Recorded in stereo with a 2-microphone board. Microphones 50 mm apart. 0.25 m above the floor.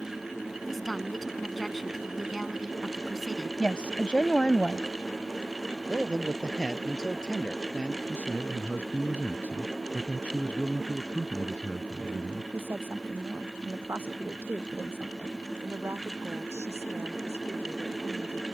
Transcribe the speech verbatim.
This time we took an objection to the legality of the proceeding. Yes, a genuine wife. Golden with the head and so tender, then she said in her communication that she was willing to accompany the territory. He said something more, and the prosecutor too put in something. In the rapid glance, she swam,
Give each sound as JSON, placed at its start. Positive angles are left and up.
{"t": 0.7, "sound": "a woman speaking", "side_deg": 5}
{"t": 3.6, "sound": "a woman speaking", "side_deg": 25}
{"t": 5.9, "sound": "a man speaking", "side_deg": 15}
{"t": 8.1, "sound": "a man speaking", "side_deg": 35}
{"t": 12.5, "sound": "a woman speaking", "side_deg": -55}
{"t": 15.6, "sound": "a woman speaking", "side_deg": -65}